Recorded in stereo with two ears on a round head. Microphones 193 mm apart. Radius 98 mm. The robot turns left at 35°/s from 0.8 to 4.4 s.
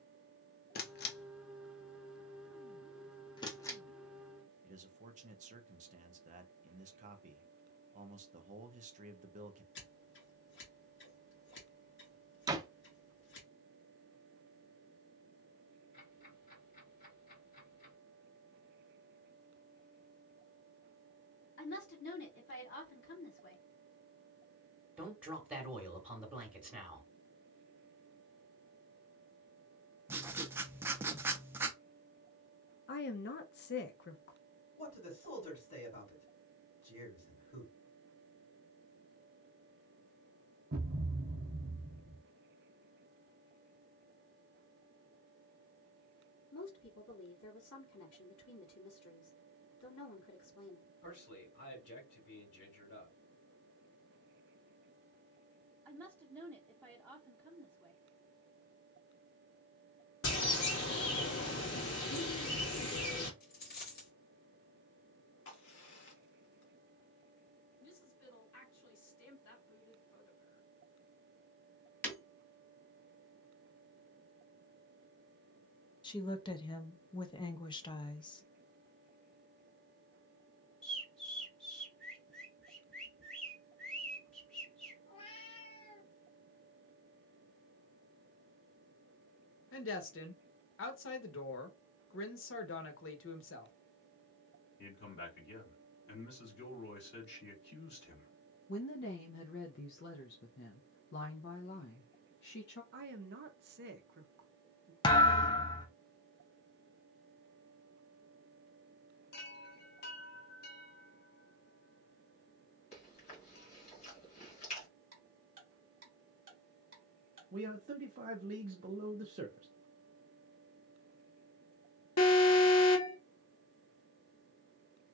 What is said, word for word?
It is a fortunate circumstance that, in this copy, almost the whole history of the bill can... I must have known it if I had often come this way. Don't drop that oil upon the blankets now. I am not sick. What do the soldiers say about it? Jeers and who? Most people believe there was some connection between the two mysteries, though no one could explain it. Personally, I object to being gingered up. I must have known it if I had often come this way. Missus Biddle actually stamped that booted photograph. She looked at him with anguished eyes. And Destin, outside the door, grins sardonically to himself. He had come back again, and Missus Gilroy said she accused him. When the dame had read these letters with him, line by line, she ch- I am not sick. We are thirty-five leagues below the surface.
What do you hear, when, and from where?
0.8 s a camera shutter: 45° left (ahead or behind), 0.6 m; by 3.8 s 10° left (ahead or behind), 0.6 m
4.6 s a man speaking: 30° right (ahead or behind), 0.6 m
9.8 s scissors: 55° left (ahead or behind), 2 m
12.5 s a door slam: 15° right (ahead or behind), 0.7 m
15.9 s ticking: 35° left (ahead or behind), 2.5 m
21.6 s a woman speaking: 50° left (ahead or behind), 2.5 m
25.0 s a man speaking: 5° right (ahead or behind), 1.2 m
30.1 s writing: 10° right (ahead or behind), 0.5 m
32.9 s a woman speaking: 50° left (ahead or behind), 0.5 m
34.8 s a man speaking: 30° left (ahead or behind), 2.5 m
40.7 s a thud: 40° right (ahead or behind), 0.7 m
46.5 s a woman speaking: 70° left (ahead or behind), 1.8 m
51.0 s a man speaking: 70° left (ahead or behind), 2 m
55.9 s a woman speaking: 10° right (ahead or behind), 0.8 m
60.2 s a bird: 60° left (ahead or behind), 1.9 m
63.4 s a dropped coin: 40° left (ahead or behind), 2 m
65.5 s a crack: 60° left (ahead or behind), 1.5 m
67.8 s a woman speaking: 80° left, 2 m
72.0 s breaking glass: 5° left (ahead or behind), 1.2 m
76.0 s a woman speaking: 20° left (ahead or behind), 0.6 m
80.8 s a bird: centre (ahead or behind), 1.1 m
85.1 s a cat meowing: 25° left (ahead or behind), 0.9 m
89.7 s a woman speaking: 60° left (ahead or behind), 1.0 m
94.8 s a man speaking: 45° left (ahead or behind), 2.5 m
98.7 s a woman speaking: 45° left (ahead or behind), 0.6 m
102.9 s a woman speaking: 45° right (ahead or behind), 0.7 m
105.0 s a thud: 20° left (ahead or behind), 0.6 m
109.3 s a chime: 45° left (ahead or behind), 0.9 m
112.9 s chewing: 30° left (ahead or behind), 2 m
115.1 s ticking: 40° right (ahead or behind), 1.8 m
117.5 s a man speaking: 35° right (ahead or behind), 0.6 m
122.2 s an alarm: 85° left, 1.0 m